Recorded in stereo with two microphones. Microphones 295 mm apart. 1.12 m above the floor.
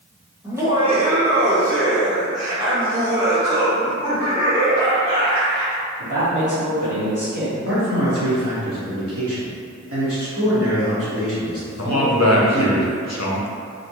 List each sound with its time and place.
0.4 s laughter: 5° right (ahead or behind), 1.1 m; by 5.8 s 85° right, 2.5 m
6.0 s a man speaking: 80° right, 1.8 m
7.5 s a man speaking: 50° right (ahead or behind), 1.3 m
11.8 s a man speaking: 60° left (ahead or behind), 0.6 m